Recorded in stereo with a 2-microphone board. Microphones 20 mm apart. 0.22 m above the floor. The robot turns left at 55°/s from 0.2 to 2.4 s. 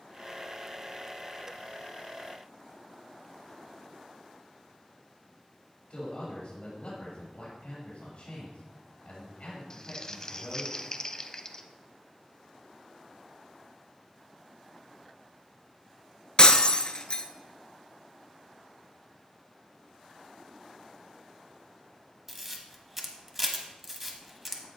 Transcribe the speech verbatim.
Still others led leopards and black panthers on chains as an added protection for those.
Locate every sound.
5.9 s a man speaking: 45° left (ahead or behind), 4.5 m
9.7 s crumpling: 30° left (ahead or behind), 0.5 m
16.4 s breaking glass: 35° left (ahead or behind), 0.7 m
22.3 s a camera shutter: 10° right (ahead or behind), 1.1 m